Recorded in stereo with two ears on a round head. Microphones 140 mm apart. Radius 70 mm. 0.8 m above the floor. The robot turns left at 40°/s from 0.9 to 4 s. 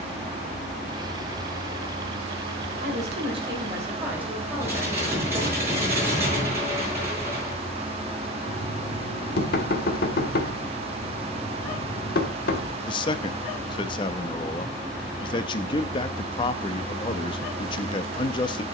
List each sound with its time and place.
2.8 s a woman speaking: 120° right, 4 m; by 5.6 s 170° right, 4 m
4.6 s dishes clattering: 15° right (ahead or behind), 7.5 m
8.5 s knocking: 70° left (ahead or behind), 1.3 m
12.9 s a man speaking: 30° left (ahead or behind), 0.6 m